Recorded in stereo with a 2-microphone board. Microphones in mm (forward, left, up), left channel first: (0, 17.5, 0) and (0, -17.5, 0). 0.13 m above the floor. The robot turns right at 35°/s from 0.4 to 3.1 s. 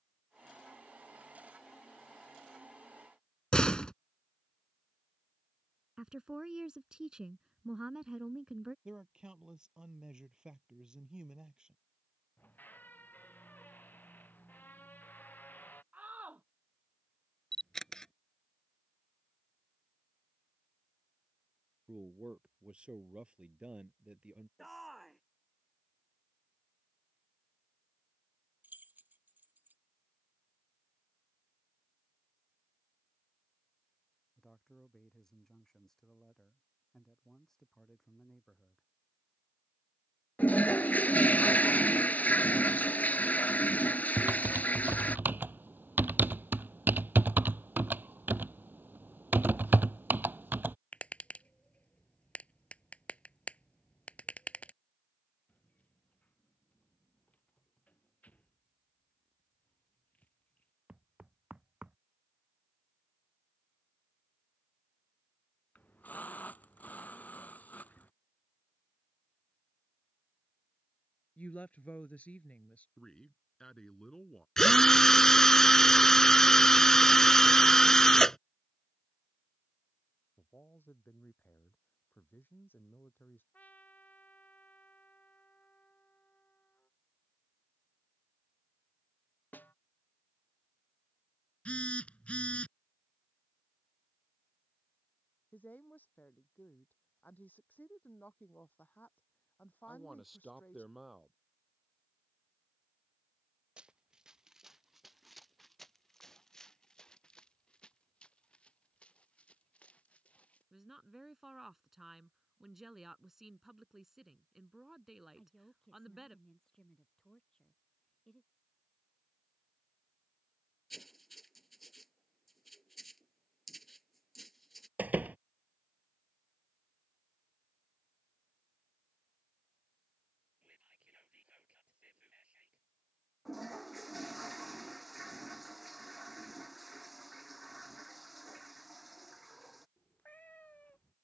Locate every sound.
3.5 s a door slam: 25° left (ahead or behind)
6.0 s a woman speaking: 25° right (ahead or behind)
8.8 s a man speaking: 20° right (ahead or behind)
12.4 s a squeak: 65° left (ahead or behind)
15.9 s a shout: 55° right (ahead or behind)
17.5 s a camera shutter: 20° left (ahead or behind)
21.9 s a man speaking: 40° right (ahead or behind)
24.6 s a shout: 5° left (ahead or behind)
28.6 s keys jangling: 65° right (ahead or behind)
34.4 s a man speaking: 5° left (ahead or behind)
40.4 s a toilet flushing: 60° left (ahead or behind)
44.2 s typing on a keyboard: 75° right (ahead or behind)
50.9 s tapping: 50° left (ahead or behind)
55.5 s keys jangling: 55° left (ahead or behind)
60.9 s knocking: 35° right (ahead or behind)
65.8 s a splash: 50° left (ahead or behind)
71.4 s a woman speaking: 45° left (ahead or behind)
73.0 s a man speaking: 20° left (ahead or behind)
74.6 s a drill: 15° left (ahead or behind)
80.4 s a man speaking: 75° left (ahead or behind)
83.5 s a trumpet: 55° left (ahead or behind)
89.5 s a snare drum: 55° left (ahead or behind)
91.7 s a phone buzzing: 40° left (ahead or behind)
95.5 s a woman speaking: 65° left (ahead or behind)
99.9 s a man speaking: 10° right (ahead or behind)
103.8 s running footsteps: 25° right (ahead or behind); by 110.6 s 45° left (ahead or behind)
110.7 s a woman speaking: 5° right (ahead or behind)
115.4 s a woman speaking: 25° left (ahead or behind)
120.9 s writing: centre (ahead or behind)
125.0 s a door slam: 60° right (ahead or behind)
130.6 s whispering: 40° right (ahead or behind)
133.4 s a toilet flushing: 5° left (ahead or behind)
140.0 s a cat meowing: 45° left (ahead or behind)